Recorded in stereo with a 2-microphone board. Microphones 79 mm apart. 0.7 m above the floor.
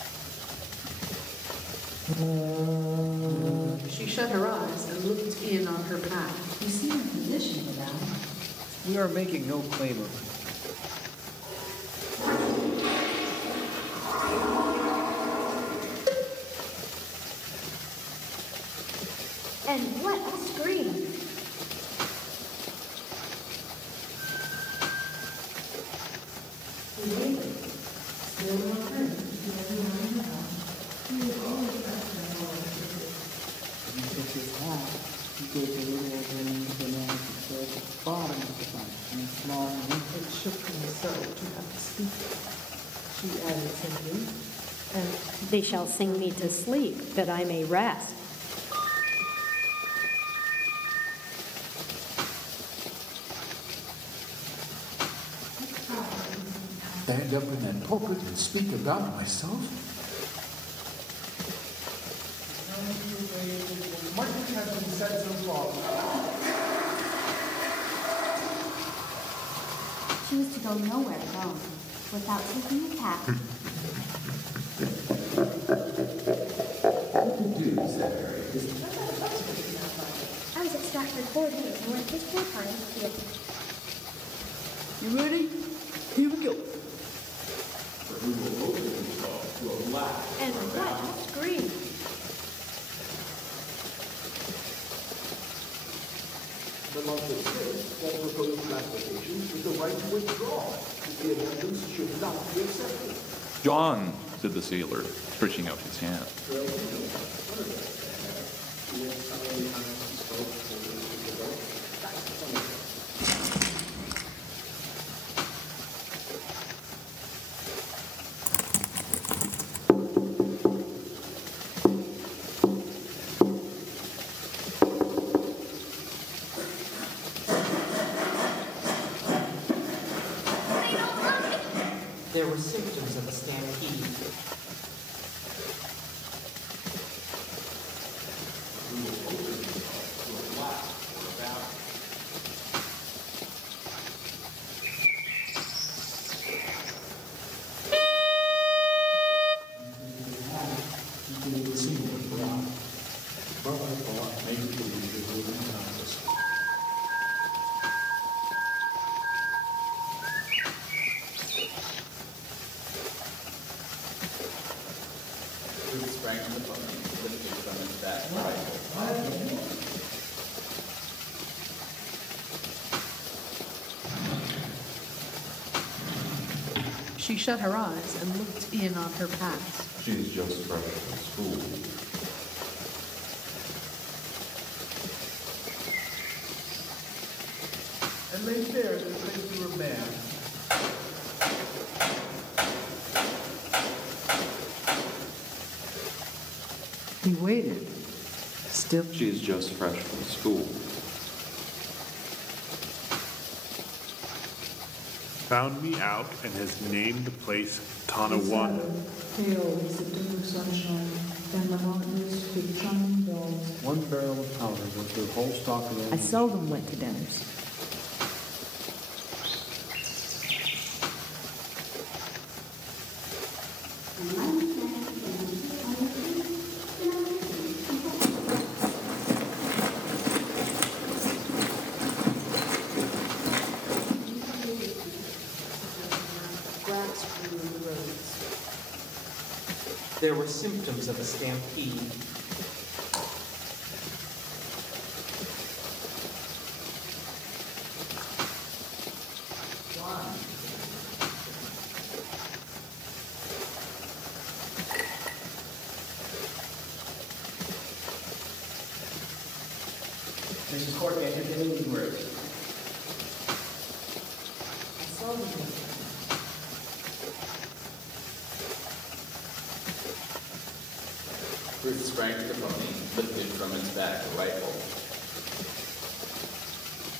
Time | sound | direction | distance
0.2 | footsteps | 55° right (ahead or behind) | 6.5 m
2.1 | singing | 25° right (ahead or behind) | 1.1 m
3.9 | a woman speaking | 15° right (ahead or behind) | 2 m
6.6 | a woman speaking | 70° right (ahead or behind) | 5 m
8.8 | a man speaking | 15° right (ahead or behind) | 0.8 m
10.2 | a toilet flushing | 85° right | 7 m
16.1 | a cowbell | 55° right (ahead or behind) | 2 m
19.7 | a woman speaking | 35° right (ahead or behind) | 2 m
24.2 | a squeak | 65° right (ahead or behind) | 2 m
27.0 | a woman speaking | 75° right (ahead or behind) | 6 m
29.3 | a woman speaking | 65° right (ahead or behind) | 7.5 m
33.9 | a woman speaking | 40° right (ahead or behind) | 1.1 m
40.1 | a woman speaking | 15° left (ahead or behind) | 1.1 m
45.5 | a woman speaking | 20° left (ahead or behind) | 0.7 m
48.7 | a ringtone | 70° right (ahead or behind) | 5 m
55.6 | a woman speaking | 70° right (ahead or behind) | 5.5 m
57.1 | a man speaking | 70° right (ahead or behind) | 1.3 m
62.5 | a man speaking | 60° right (ahead or behind) | 3 m
64.1 | a man speaking | 50° right (ahead or behind) | 3.5 m
65.8 | a toilet flushing | 80° right | 5.5 m
70.2 | a woman speaking | 25° left (ahead or behind) | 1.5 m
73.3 | laughter | 15° right (ahead or behind) | 1.6 m
77.1 | a man speaking | 65° right (ahead or behind) | 7.5 m
78.8 | a woman speaking | 80° right | 4 m
80.5 | a woman speaking | 30° right (ahead or behind) | 1.9 m
82.1 | a whoosh | 10° right (ahead or behind) | 1.3 m
85.0 | a child speaking | 45° right (ahead or behind) | 1.1 m
88.1 | a man speaking | 65° right (ahead or behind) | 8.5 m
90.4 | a woman speaking | 15° left (ahead or behind) | 1.2 m
96.9 | a man speaking | 20° right (ahead or behind) | 3 m
103.6 | a man speaking | centre (ahead or behind) | 0.6 m
106.5 | a man speaking | 20° right (ahead or behind) | 2.5 m
113.2 | crumpling | 40° right (ahead or behind) | 1.3 m
118.5 | typing on a keyboard | 30° left (ahead or behind) | 0.6 m
119.9 | knocking | 10° right (ahead or behind) | 1.1 m
126.6 | sawing | 70° right (ahead or behind) | 5.5 m
130.8 | crying | 25° left (ahead or behind) | 1.1 m
132.3 | a man speaking | 70° right (ahead or behind) | 3 m
138.7 | a man speaking | 80° right | 5 m
144.8 | a bird | 55° right (ahead or behind) | 1.8 m
147.9 | a violin | 15° right (ahead or behind) | 0.5 m
149.7 | a woman speaking | 50° right (ahead or behind) | 7 m
151.6 | a man speaking | 60° right (ahead or behind) | 2.5 m
156.3 | an alarm | 80° right | 8.5 m
160.2 | a bird | 20° left (ahead or behind) | 0.6 m
165.9 | a man speaking | 60° right (ahead or behind) | 2.5 m
168.2 | a man speaking | 75° right (ahead or behind) | 8.5 m
174.0 | a drawer | 80° right | 3 m
177.2 | a woman speaking | 15° right (ahead or behind) | 0.9 m
180.0 | a man speaking | 55° right (ahead or behind) | 3 m
185.7 | a bird | 60° right (ahead or behind) | 2.5 m
188.3 | a man speaking | 40° right (ahead or behind) | 3 m
190.7 | a gunshot | 20° right (ahead or behind) | 4.5 m
197.2 | a woman speaking | 40° right (ahead or behind) | 0.8 m
199.1 | a man speaking | 10° right (ahead or behind) | 1.2 m
205.5 | a man speaking | 30° left (ahead or behind) | 0.5 m
208.2 | a woman speaking | 50° right (ahead or behind) | 2.5 m
213.8 | a man speaking | 35° right (ahead or behind) | 1.3 m
216.1 | a woman speaking | 25° right (ahead or behind) | 0.7 m
219.2 | a bird | 25° right (ahead or behind) | 4.5 m
224.2 | a woman speaking | 60° right (ahead or behind) | 9 m
228.2 | a rattle | 35° right (ahead or behind) | 1.3 m
234.2 | a woman speaking | 80° right | 8 m
236.6 | a woman speaking | 60° right (ahead or behind) | 2 m
240.2 | a man speaking | 50° right (ahead or behind) | 2 m
243.1 | a splash | 10° left (ahead or behind) | 2.5 m
249.9 | a man speaking | 65° right (ahead or behind) | 3.5 m
254.9 | a clink | 25° right (ahead or behind) | 1.4 m
260.7 | a man speaking | 50° right (ahead or behind) | 5 m
265.0 | a woman speaking | 70° right (ahead or behind) | 2.5 m
271.8 | a man speaking | 60° right (ahead or behind) | 3 m